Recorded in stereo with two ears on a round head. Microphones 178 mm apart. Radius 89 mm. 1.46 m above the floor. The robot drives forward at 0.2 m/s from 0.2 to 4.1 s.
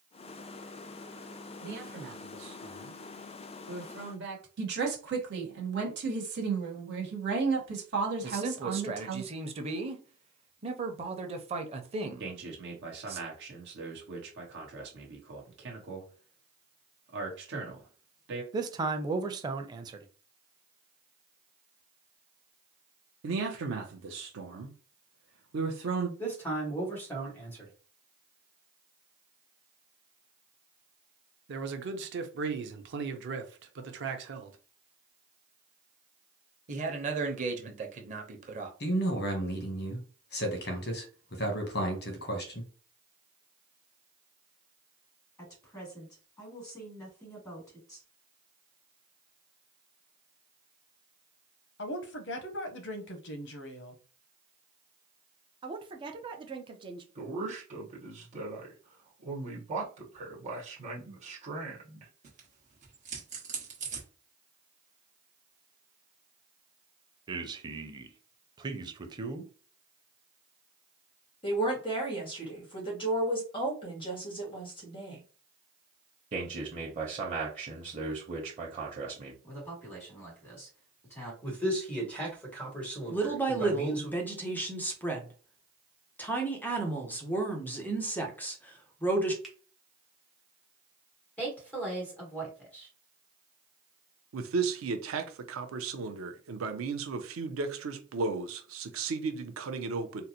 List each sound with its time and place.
1.6 s a man speaking: 50° right (ahead or behind), 1.4 m; by 4.5 s 70° right (ahead or behind), 1.1 m
4.6 s a woman speaking: 60° right (ahead or behind), 1.4 m
8.2 s a man speaking: 30° right (ahead or behind), 0.6 m
12.2 s a man speaking: 60° right (ahead or behind), 1.1 m
18.5 s a man speaking: 20° right (ahead or behind), 0.5 m
23.2 s a man speaking: 65° right (ahead or behind), 0.7 m
26.2 s a man speaking: 10° left (ahead or behind), 1.7 m
31.5 s a man speaking: 60° right (ahead or behind), 0.7 m
36.7 s a man speaking: 40° right (ahead or behind), 0.8 m
38.8 s a man speaking: 55° left (ahead or behind), 1.0 m
45.4 s a woman speaking: 15° left (ahead or behind), 2.5 m
51.8 s a woman speaking: 60° left (ahead or behind), 0.8 m
55.6 s a woman speaking: 25° right (ahead or behind), 0.7 m
57.1 s a man speaking: 35° right (ahead or behind), 1.2 m
62.2 s tearing paper: 40° right (ahead or behind), 1.2 m
67.3 s a man speaking: 20° right (ahead or behind), 0.6 m
71.4 s a woman speaking: 25° left (ahead or behind), 1.8 m
76.3 s a man speaking: 30° right (ahead or behind), 0.8 m
79.4 s a man speaking: 10° left (ahead or behind), 2.5 m
81.4 s a man speaking: 5° left (ahead or behind), 1.8 m
83.1 s a woman speaking: 10° left (ahead or behind), 0.9 m
89.4 s a finger snap: centre (ahead or behind), 1.0 m
91.4 s a woman speaking: 5° left (ahead or behind), 1.7 m
94.3 s a man speaking: 75° right (ahead or behind), 0.7 m